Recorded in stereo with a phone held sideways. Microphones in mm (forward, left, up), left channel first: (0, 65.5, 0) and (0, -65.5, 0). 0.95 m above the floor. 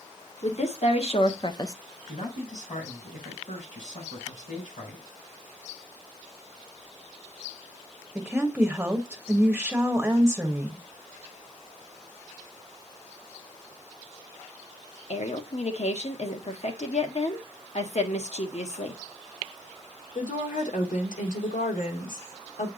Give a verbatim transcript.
With this very short preface, do not be disheartened if at first you suffer from stage fright. It can't be helped, and you shall answer me. Aerial communication isn't perfected yet, then? I said mischievously. The door had opened into the gardens. A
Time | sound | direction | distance
0.4 | a woman speaking | 55° left (ahead or behind) | 2 m
2.1 | a man speaking | 70° left (ahead or behind) | 5 m
8.2 | a woman speaking | 5° right (ahead or behind) | 1.6 m
15.1 | a woman speaking | 60° left (ahead or behind) | 1.4 m
20.1 | a woman speaking | 75° left (ahead or behind) | 2 m